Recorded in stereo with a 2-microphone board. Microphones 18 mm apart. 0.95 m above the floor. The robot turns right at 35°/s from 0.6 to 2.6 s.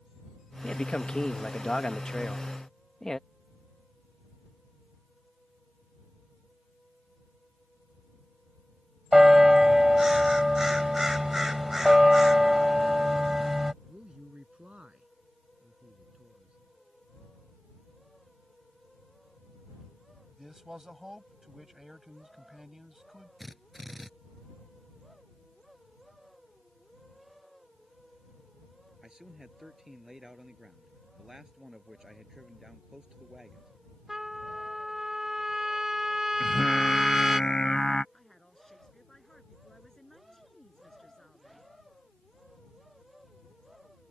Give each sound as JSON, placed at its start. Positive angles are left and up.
{"t": 0.6, "sound": "a man speaking", "azimuth_deg": 80}
{"t": 9.1, "sound": "a bell", "side_deg": -30}
{"t": 13.8, "sound": "a man speaking", "side_deg": -85}
{"t": 20.4, "sound": "a man speaking", "side_deg": -40}
{"t": 23.4, "sound": "a drill", "side_deg": 0}
{"t": 29.0, "sound": "a man speaking", "side_deg": -50}
{"t": 34.1, "sound": "a trumpet", "side_deg": -25}
{"t": 36.4, "sound": "singing", "side_deg": 35}
{"t": 38.1, "sound": "a woman speaking", "side_deg": 35}